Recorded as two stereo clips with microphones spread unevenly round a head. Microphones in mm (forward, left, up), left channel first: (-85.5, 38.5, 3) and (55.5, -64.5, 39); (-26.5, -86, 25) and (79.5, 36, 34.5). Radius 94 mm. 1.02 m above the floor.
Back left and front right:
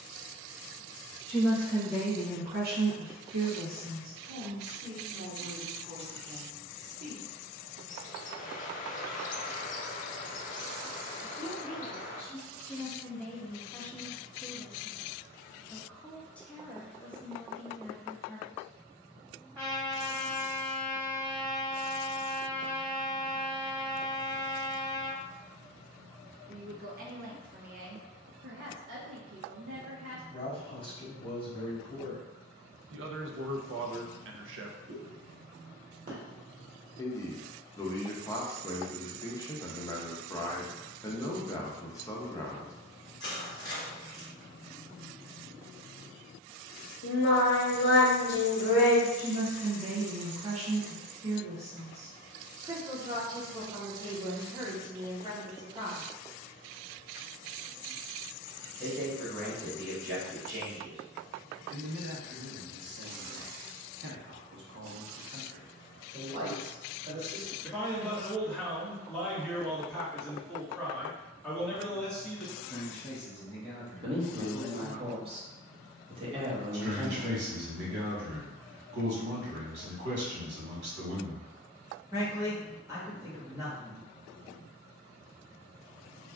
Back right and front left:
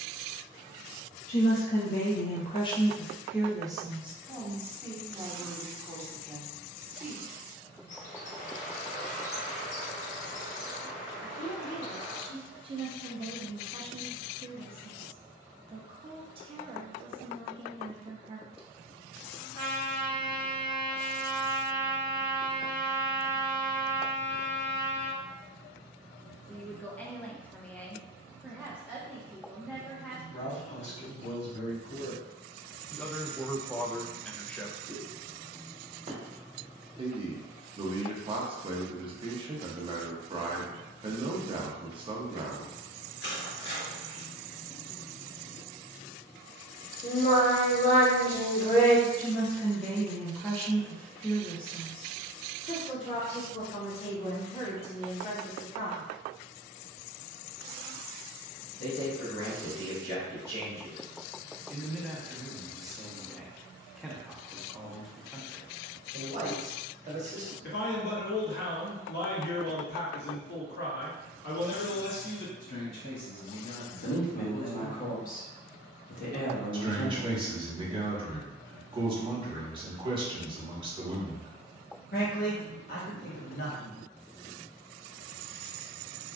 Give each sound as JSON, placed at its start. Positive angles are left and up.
{"t": 1.3, "sound": "a woman speaking", "azimuth_deg": -135, "distance_m": 1.2}
{"t": 4.2, "sound": "a woman speaking", "azimuth_deg": -25, "distance_m": 1.1}
{"t": 7.9, "sound": "a bird", "azimuth_deg": -175, "distance_m": 0.5}
{"t": 11.2, "sound": "a woman speaking", "azimuth_deg": -145, "distance_m": 1.5}
{"t": 12.6, "sound": "a woman speaking", "azimuth_deg": 85, "distance_m": 0.6}
{"t": 19.6, "sound": "a trumpet", "azimuth_deg": -110, "distance_m": 2.0}
{"t": 26.5, "sound": "a woman speaking", "azimuth_deg": -60, "distance_m": 0.7}
{"t": 28.4, "sound": "a woman speaking", "azimuth_deg": -35, "distance_m": 0.7}
{"t": 30.3, "sound": "a man speaking", "azimuth_deg": -155, "distance_m": 2.0}
{"t": 32.9, "sound": "a man speaking", "azimuth_deg": -50, "distance_m": 0.5}
{"t": 34.9, "sound": "a pop", "azimuth_deg": 15, "distance_m": 1.0}
{"t": 37.0, "sound": "a man speaking", "azimuth_deg": 95, "distance_m": 0.6}
{"t": 43.2, "sound": "crushing", "azimuth_deg": -150, "distance_m": 1.5}
{"t": 47.0, "sound": "singing", "azimuth_deg": 170, "distance_m": 0.8}
{"t": 49.2, "sound": "a woman speaking", "azimuth_deg": -65, "distance_m": 0.6}
{"t": 52.6, "sound": "a woman speaking", "azimuth_deg": -110, "distance_m": 1.0}
{"t": 58.8, "sound": "a man speaking", "azimuth_deg": -130, "distance_m": 1.3}
{"t": 61.7, "sound": "a man speaking", "azimuth_deg": -45, "distance_m": 0.9}
{"t": 66.1, "sound": "a man speaking", "azimuth_deg": 20, "distance_m": 0.9}
{"t": 67.6, "sound": "a man speaking", "azimuth_deg": -135, "distance_m": 1.5}
{"t": 72.6, "sound": "a man speaking", "azimuth_deg": -140, "distance_m": 1.9}
{"t": 74.0, "sound": "a man speaking", "azimuth_deg": -100, "distance_m": 1.0}
{"t": 76.7, "sound": "a man speaking", "azimuth_deg": -10, "distance_m": 1.4}
{"t": 82.1, "sound": "a man speaking", "azimuth_deg": -110, "distance_m": 1.1}